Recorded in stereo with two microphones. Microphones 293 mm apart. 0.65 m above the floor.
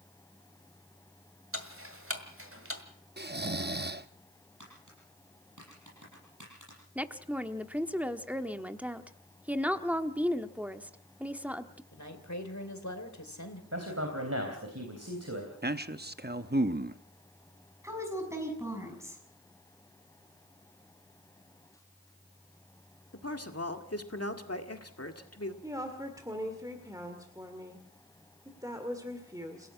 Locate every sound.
1.5 s ticking: 45° right (ahead or behind), 1.9 m
3.2 s snoring: 35° right (ahead or behind), 0.7 m
4.6 s tapping: 90° right, 9.5 m
7.0 s a woman speaking: 5° right (ahead or behind), 1.1 m
11.9 s a man speaking: 70° left (ahead or behind), 3 m
13.7 s a man speaking: 55° right (ahead or behind), 3.5 m
15.6 s a man speaking: 35° right (ahead or behind), 0.8 m
17.8 s a woman speaking: 10° right (ahead or behind), 6 m
23.1 s a man speaking: 55° left (ahead or behind), 1.9 m
25.6 s a woman speaking: 10° right (ahead or behind), 2 m